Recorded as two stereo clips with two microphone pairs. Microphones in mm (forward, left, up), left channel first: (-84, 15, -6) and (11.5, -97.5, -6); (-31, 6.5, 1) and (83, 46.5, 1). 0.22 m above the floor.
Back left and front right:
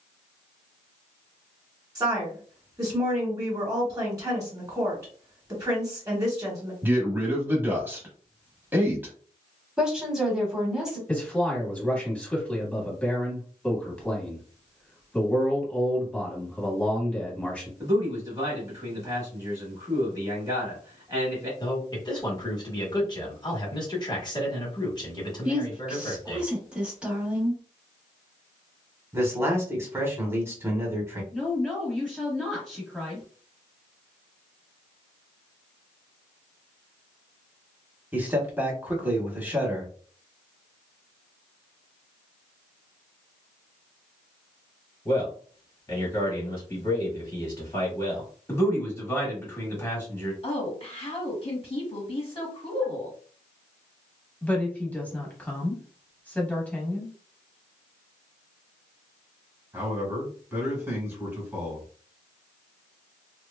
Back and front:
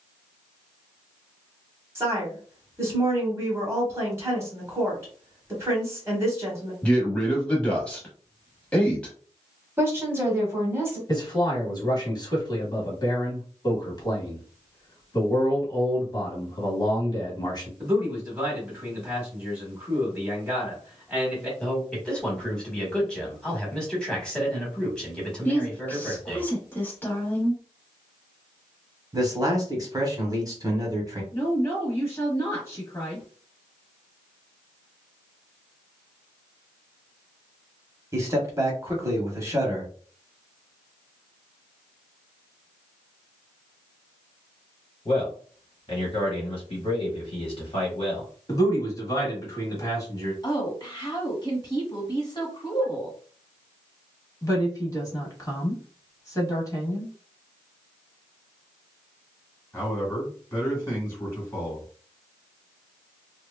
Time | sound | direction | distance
1.9 | a woman speaking | 15° right | 1.1 m
6.8 | a man speaking | 95° right | 1.1 m
9.8 | a woman speaking | 30° left | 1.1 m
11.1 | a man speaking | 155° right | 1.3 m
17.8 | a man speaking | 40° right | 1.1 m
21.6 | a man speaking | 120° left | 1.4 m
25.4 | a woman speaking | 120° right | 1.0 m
29.1 | a man speaking | 5° left | 1.1 m
31.3 | a woman speaking | 155° right | 1.1 m
38.1 | a man speaking | 15° left | 1.0 m
45.0 | a man speaking | straight behind | 1.6 m
48.5 | a man speaking | 175° right | 1.2 m
50.4 | a woman speaking | 160° left | 1.4 m
54.4 | a woman speaking | 160° right | 1.2 m
59.7 | a man speaking | 110° right | 1.8 m